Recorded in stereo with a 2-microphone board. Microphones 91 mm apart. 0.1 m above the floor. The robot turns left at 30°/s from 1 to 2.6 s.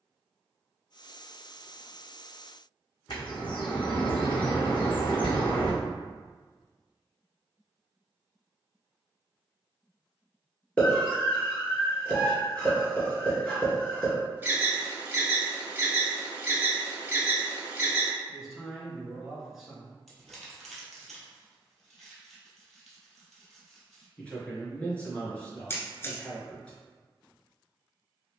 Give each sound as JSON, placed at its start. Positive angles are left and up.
{"t": 3.1, "sound": "a bird", "side_deg": 65, "distance_m": 1.5}
{"t": 10.8, "sound": "a scream", "side_deg": 15, "distance_m": 1.9}
{"t": 14.4, "sound": "an alarm", "side_deg": -20, "distance_m": 1.3}
{"t": 18.3, "sound": "a man speaking", "side_deg": -5, "distance_m": 1.3}
{"t": 20.1, "sound": "crumpling", "side_deg": 0, "distance_m": 1.5}
{"t": 24.2, "sound": "a man speaking", "side_deg": 15, "distance_m": 1.7}
{"t": 25.7, "sound": "a camera shutter", "side_deg": 25, "distance_m": 0.7}